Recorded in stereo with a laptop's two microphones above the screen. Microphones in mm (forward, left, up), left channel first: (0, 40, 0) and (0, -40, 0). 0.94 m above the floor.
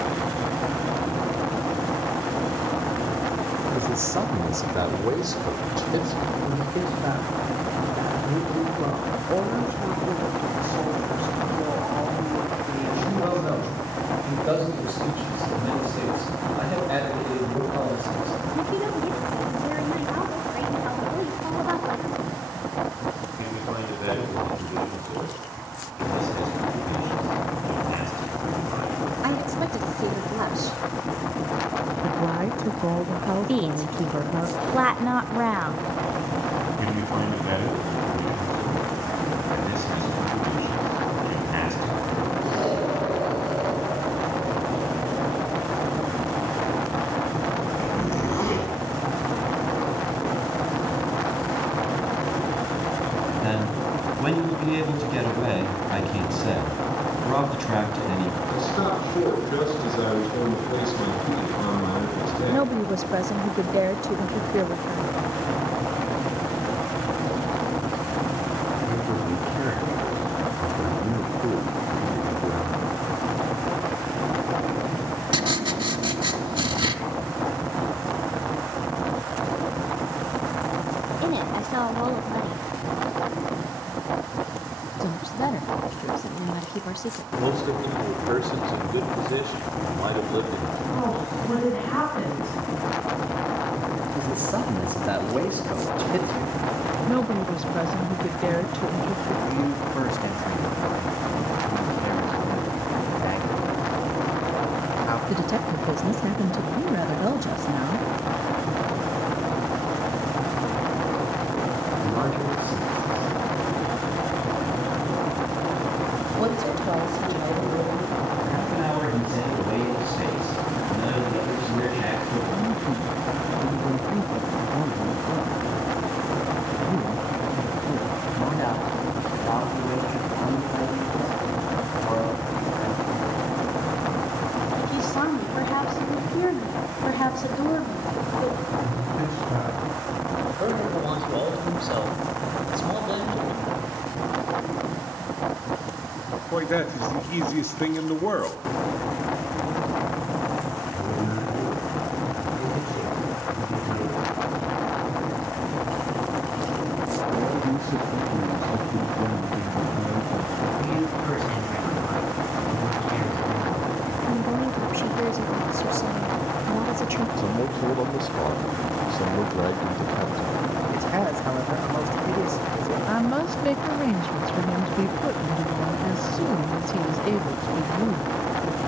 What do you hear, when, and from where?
3.7 s a man speaking: 25° right (ahead or behind), 1.8 m; by 6.4 s 70° right (ahead or behind), 3 m
6.3 s a man speaking: 60° right (ahead or behind), 2.5 m
9.3 s a woman speaking: 30° right (ahead or behind), 1.3 m
12.8 s a man speaking: 25° right (ahead or behind), 5 m
18.5 s a woman speaking: 30° right (ahead or behind), 2.5 m
23.4 s a man speaking: 40° right (ahead or behind), 9 m
29.2 s a woman speaking: 45° right (ahead or behind), 2.5 m
32.0 s a woman speaking: 30° right (ahead or behind), 0.8 m
33.5 s a woman speaking: 15° right (ahead or behind), 0.6 m
36.8 s a man speaking: 35° right (ahead or behind), 6 m
42.4 s an explosion: 85° right, 5.5 m
47.8 s a zipper: 35° left (ahead or behind), 6 m
53.4 s a man speaking: 5° right (ahead or behind), 7 m
58.4 s a man speaking: 70° left (ahead or behind), 9 m
62.5 s a woman speaking: 45° right (ahead or behind), 0.7 m
68.9 s a man speaking: 35° right (ahead or behind), 1.9 m
75.3 s writing: 80° right, 1.1 m
81.2 s a woman speaking: 60° right (ahead or behind), 1.3 m
85.0 s a woman speaking: 50° left (ahead or behind), 0.9 m
87.4 s a man speaking: 55° right (ahead or behind), 2 m
90.9 s a woman speaking: 15° left (ahead or behind), 8.5 m
94.1 s a man speaking: 20° right (ahead or behind), 1.7 m
97.1 s a woman speaking: 10° right (ahead or behind), 0.9 m
99.4 s a man speaking: 45° left (ahead or behind), 1.3 m
105.3 s a woman speaking: 45° right (ahead or behind), 0.8 m
112.0 s a man speaking: 20° right (ahead or behind), 8.5 m
116.4 s a woman speaking: 55° right (ahead or behind), 5.5 m
118.4 s a man speaking: 20° right (ahead or behind), 7.5 m
122.5 s a man speaking: centre (ahead or behind), 0.7 m
128.4 s a man speaking: 35° left (ahead or behind), 7.5 m
134.8 s a woman speaking: 60° left (ahead or behind), 2.5 m
138.7 s a man speaking: 40° right (ahead or behind), 6.5 m
140.4 s a man speaking: 75° right (ahead or behind), 4 m
146.5 s a man speaking: 35° left (ahead or behind), 1.7 m
150.8 s a man speaking: 55° left (ahead or behind), 5.5 m
157.3 s a man speaking: 45° right (ahead or behind), 1.7 m
160.8 s a man speaking: 10° left (ahead or behind), 10 m
164.3 s a woman speaking: 35° right (ahead or behind), 1.1 m
167.4 s a man speaking: 60° left (ahead or behind), 0.7 m
170.9 s a man speaking: 35° right (ahead or behind), 1.2 m
173.1 s a woman speaking: 10° left (ahead or behind), 0.5 m